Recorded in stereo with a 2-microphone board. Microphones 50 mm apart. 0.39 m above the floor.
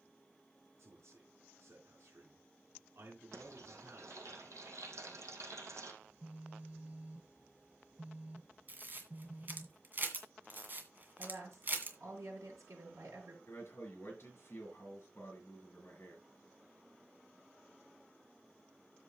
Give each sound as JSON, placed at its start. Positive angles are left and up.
{"t": 0.8, "sound": "a man speaking", "side_deg": -65, "distance_m": 4.0}
{"t": 3.3, "sound": "frying", "side_deg": -80, "distance_m": 4.0}
{"t": 6.0, "sound": "a phone buzzing", "side_deg": -30, "distance_m": 4.0}
{"t": 8.7, "sound": "a camera shutter", "side_deg": -40, "distance_m": 2.0}
{"t": 11.2, "sound": "a woman speaking", "side_deg": -80, "distance_m": 6.0}
{"t": 13.5, "sound": "a man speaking", "side_deg": 50, "distance_m": 7.0}